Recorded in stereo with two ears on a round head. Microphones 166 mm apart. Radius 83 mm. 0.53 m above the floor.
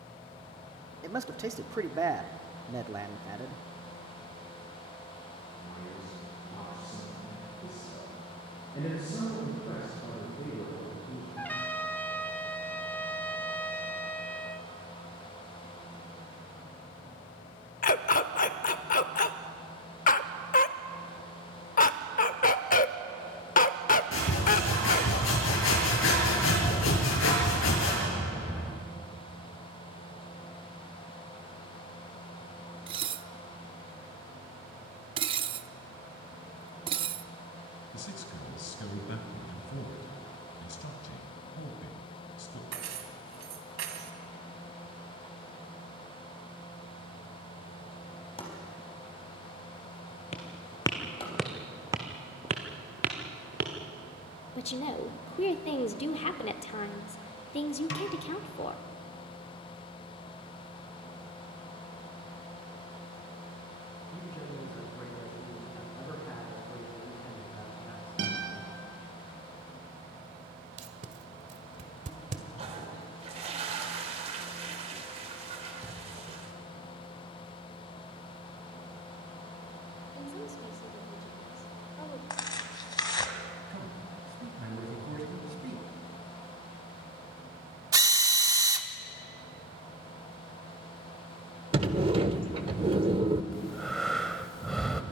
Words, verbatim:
It must have tasted pretty bad, Ned Land added. And it is so impressed by the flavor of the food. The six girls scurried backward and forward, instructing, walking, stood. But you know, queer things do happen at times, things you can't account for.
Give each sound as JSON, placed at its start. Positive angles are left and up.
{"t": 1.0, "sound": "a man speaking", "side_deg": -15, "distance_m": 0.8}
{"t": 5.6, "sound": "a man speaking", "side_deg": 25, "distance_m": 8.0}
{"t": 11.4, "sound": "a trumpet", "side_deg": 10, "distance_m": 1.4}
{"t": 17.8, "sound": "a dog barking", "side_deg": 45, "distance_m": 0.7}
{"t": 24.1, "sound": "sawing", "side_deg": 85, "distance_m": 7.5}
{"t": 32.9, "sound": "dishes clattering", "side_deg": -30, "distance_m": 0.6}
{"t": 37.9, "sound": "a man speaking", "side_deg": 70, "distance_m": 3.0}
{"t": 42.7, "sound": "keys jangling", "side_deg": -80, "distance_m": 2.5}
{"t": 48.4, "sound": "chopping", "side_deg": 30, "distance_m": 3.5}
{"t": 50.3, "sound": "footsteps", "side_deg": 35, "distance_m": 2.0}
{"t": 54.5, "sound": "a woman speaking", "side_deg": 35, "distance_m": 1.0}
{"t": 57.9, "sound": "a snare drum", "side_deg": 70, "distance_m": 3.0}
{"t": 64.1, "sound": "a man speaking", "side_deg": 10, "distance_m": 7.0}
{"t": 68.2, "sound": "a guitar", "side_deg": -70, "distance_m": 5.5}
{"t": 70.8, "sound": "tape being pulled", "side_deg": -40, "distance_m": 1.7}
{"t": 72.6, "sound": "a toilet flushing", "side_deg": -35, "distance_m": 2.5}
{"t": 75.8, "sound": "a thud", "side_deg": -15, "distance_m": 7.5}
{"t": 80.2, "sound": "a woman speaking", "side_deg": 20, "distance_m": 1.7}
{"t": 82.3, "sound": "tearing paper", "side_deg": 25, "distance_m": 1.5}
{"t": 83.7, "sound": "a man speaking", "side_deg": -55, "distance_m": 4.0}
{"t": 87.9, "sound": "a drill", "side_deg": -20, "distance_m": 0.9}
{"t": 91.7, "sound": "a sliding door", "side_deg": -30, "distance_m": 0.8}
{"t": 93.5, "sound": "breathing", "side_deg": 0, "distance_m": 1.3}